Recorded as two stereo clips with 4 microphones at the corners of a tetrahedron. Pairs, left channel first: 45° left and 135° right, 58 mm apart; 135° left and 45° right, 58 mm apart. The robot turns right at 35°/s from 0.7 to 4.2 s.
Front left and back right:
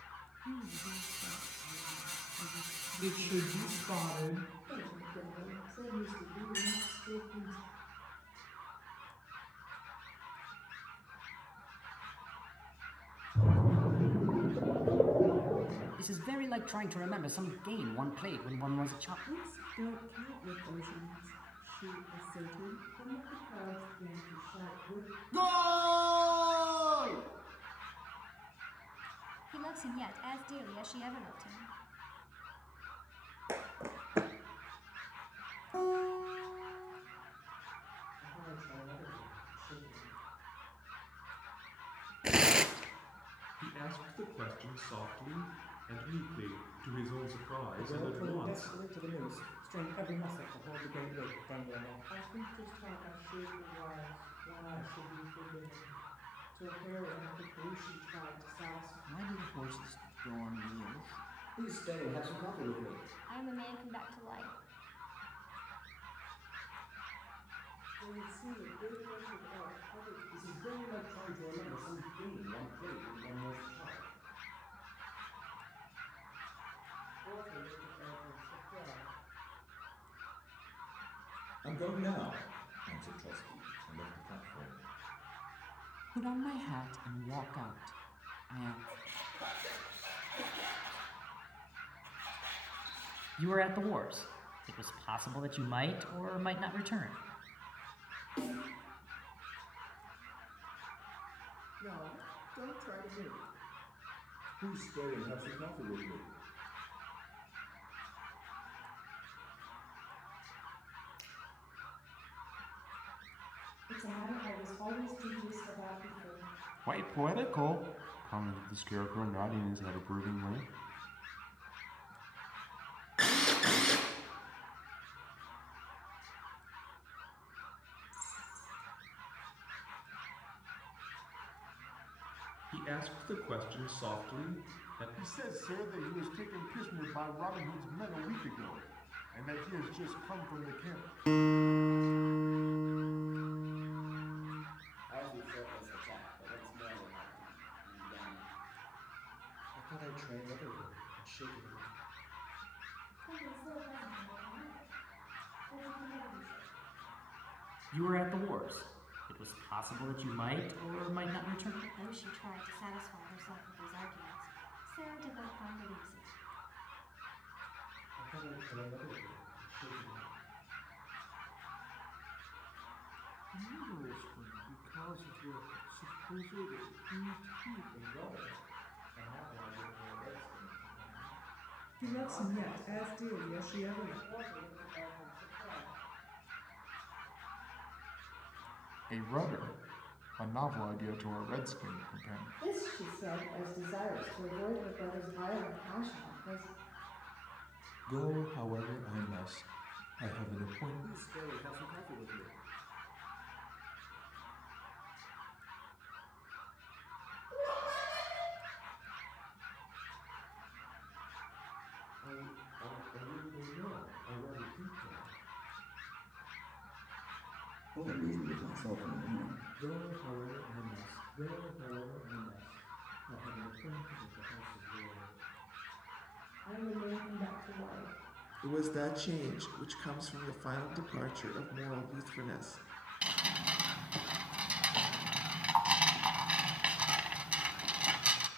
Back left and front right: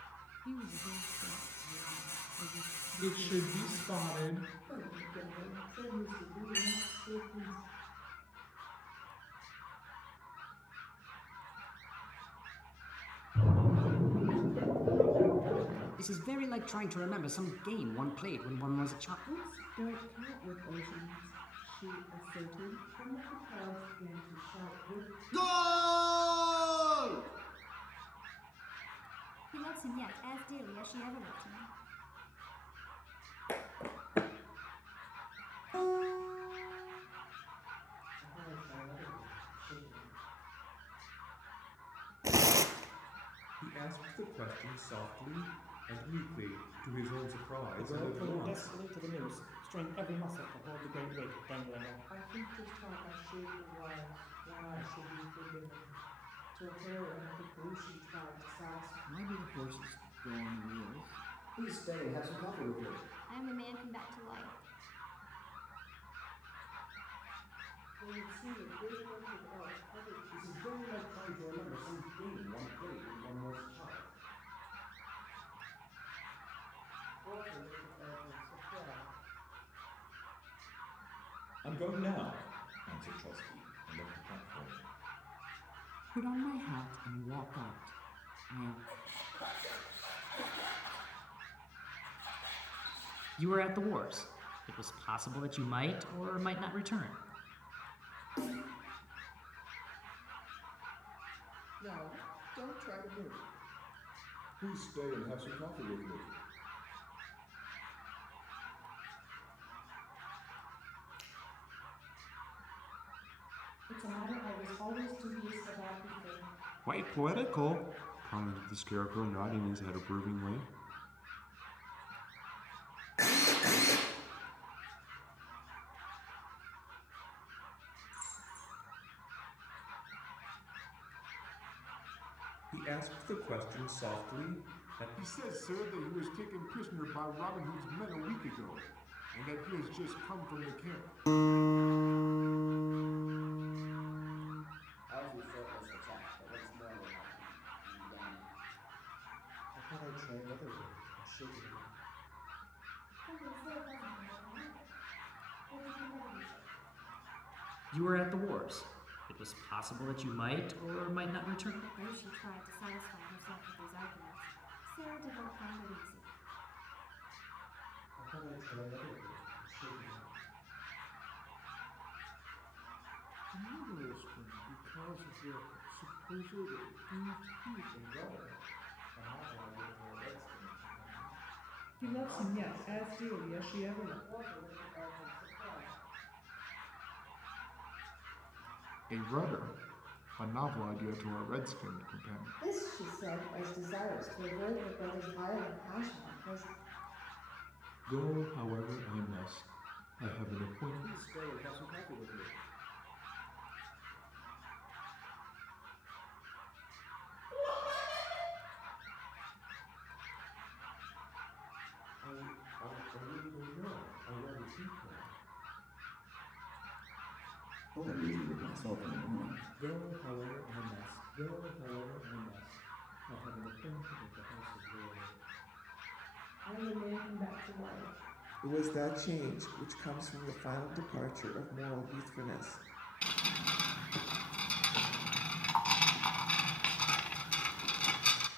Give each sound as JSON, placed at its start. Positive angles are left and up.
{"t": 0.5, "sound": "a woman speaking", "azimuth_deg": 65, "distance_m": 1.5}
{"t": 3.0, "sound": "a woman speaking", "azimuth_deg": 180, "distance_m": 2.0}
{"t": 4.7, "sound": "a woman speaking", "azimuth_deg": 75, "distance_m": 8.0}
{"t": 6.5, "sound": "dishes clattering", "azimuth_deg": 85, "distance_m": 2.0}
{"t": 13.3, "sound": "a splash", "azimuth_deg": -30, "distance_m": 3.0}
{"t": 16.0, "sound": "a man speaking", "azimuth_deg": -170, "distance_m": 1.1}
{"t": 19.3, "sound": "a woman speaking", "azimuth_deg": -165, "distance_m": 2.5}
{"t": 23.0, "sound": "a woman speaking", "azimuth_deg": 45, "distance_m": 6.0}
{"t": 25.3, "sound": "a shout", "azimuth_deg": -130, "distance_m": 1.5}
{"t": 29.5, "sound": "a woman speaking", "azimuth_deg": 165, "distance_m": 1.4}
{"t": 33.5, "sound": "footsteps", "azimuth_deg": -175, "distance_m": 0.8}
{"t": 35.7, "sound": "a guitar", "azimuth_deg": 90, "distance_m": 4.5}
{"t": 38.2, "sound": "a man speaking", "azimuth_deg": 70, "distance_m": 7.5}
{"t": 42.2, "sound": "tearing paper", "azimuth_deg": -60, "distance_m": 0.7}
{"t": 43.6, "sound": "a man speaking", "azimuth_deg": 110, "distance_m": 2.5}
{"t": 47.8, "sound": "a man speaking", "azimuth_deg": 40, "distance_m": 3.5}
{"t": 52.1, "sound": "a woman speaking", "azimuth_deg": 35, "distance_m": 6.0}
{"t": 57.4, "sound": "a woman speaking", "azimuth_deg": 120, "distance_m": 5.5}
{"t": 59.1, "sound": "a man speaking", "azimuth_deg": -10, "distance_m": 1.1}
{"t": 61.6, "sound": "a man speaking", "azimuth_deg": 120, "distance_m": 6.0}
{"t": 63.3, "sound": "a woman speaking", "azimuth_deg": 75, "distance_m": 1.4}
{"t": 68.0, "sound": "a woman speaking", "azimuth_deg": 65, "distance_m": 6.0}
{"t": 70.3, "sound": "a man speaking", "azimuth_deg": 65, "distance_m": 4.0}
{"t": 77.2, "sound": "a woman speaking", "azimuth_deg": 10, "distance_m": 3.5}
{"t": 81.6, "sound": "a man speaking", "azimuth_deg": 60, "distance_m": 4.0}
{"t": 86.2, "sound": "a woman speaking", "azimuth_deg": -60, "distance_m": 1.1}
{"t": 88.9, "sound": "a squeak", "azimuth_deg": 180, "distance_m": 3.5}
{"t": 93.4, "sound": "a man speaking", "azimuth_deg": -105, "distance_m": 1.1}
{"t": 98.4, "sound": "a snare drum", "azimuth_deg": 120, "distance_m": 6.0}
{"t": 101.8, "sound": "a woman speaking", "azimuth_deg": -125, "distance_m": 3.0}
{"t": 104.6, "sound": "a man speaking", "azimuth_deg": -125, "distance_m": 3.5}
{"t": 111.2, "sound": "a finger snap", "azimuth_deg": 30, "distance_m": 4.5}
{"t": 113.9, "sound": "a woman speaking", "azimuth_deg": 55, "distance_m": 4.5}
{"t": 116.9, "sound": "a man speaking", "azimuth_deg": -110, "distance_m": 1.1}
{"t": 123.2, "sound": "a drill", "azimuth_deg": 120, "distance_m": 3.0}
{"t": 128.1, "sound": "keys jangling", "azimuth_deg": 80, "distance_m": 7.0}
{"t": 132.7, "sound": "a man speaking", "azimuth_deg": 165, "distance_m": 3.0}
{"t": 135.2, "sound": "a man speaking", "azimuth_deg": -160, "distance_m": 1.6}
{"t": 141.3, "sound": "a guitar", "azimuth_deg": 115, "distance_m": 1.1}
{"t": 145.1, "sound": "a man speaking", "azimuth_deg": 95, "distance_m": 6.0}
{"t": 149.8, "sound": "a man speaking", "azimuth_deg": 135, "distance_m": 4.0}
{"t": 153.3, "sound": "a woman speaking", "azimuth_deg": 25, "distance_m": 7.0}
{"t": 157.9, "sound": "a man speaking", "azimuth_deg": -125, "distance_m": 1.9}
{"t": 161.8, "sound": "a woman speaking", "azimuth_deg": 160, "distance_m": 1.9}
{"t": 168.2, "sound": "a man speaking", "azimuth_deg": 105, "distance_m": 6.0}
{"t": 173.5, "sound": "a man speaking", "azimuth_deg": 0, "distance_m": 1.9}
{"t": 177.9, "sound": "a man speaking", "azimuth_deg": 100, "distance_m": 5.0}
{"t": 182.0, "sound": "a woman speaking", "azimuth_deg": 70, "distance_m": 2.5}
{"t": 184.3, "sound": "a woman speaking", "azimuth_deg": 50, "distance_m": 8.0}
{"t": 189.1, "sound": "a man speaking", "azimuth_deg": -5, "distance_m": 1.3}
{"t": 192.6, "sound": "a woman speaking", "azimuth_deg": 105, "distance_m": 6.5}
{"t": 198.1, "sound": "a man speaking", "azimuth_deg": -60, "distance_m": 1.4}
{"t": 201.0, "sound": "a man speaking", "azimuth_deg": -165, "distance_m": 2.5}
{"t": 207.5, "sound": "laughter", "azimuth_deg": 60, "distance_m": 4.0}
{"t": 212.2, "sound": "a man speaking", "azimuth_deg": 110, "distance_m": 4.5}
{"t": 217.9, "sound": "a man speaking", "azimuth_deg": -135, "distance_m": 3.5}
{"t": 219.8, "sound": "a man speaking", "azimuth_deg": 95, "distance_m": 2.0}
{"t": 221.3, "sound": "a man speaking", "azimuth_deg": 45, "distance_m": 2.5}
{"t": 226.7, "sound": "a woman speaking", "azimuth_deg": 10, "distance_m": 8.0}
{"t": 228.6, "sound": "a woman speaking", "azimuth_deg": 140, "distance_m": 2.0}
{"t": 233.2, "sound": "dripping", "azimuth_deg": 180, "distance_m": 0.7}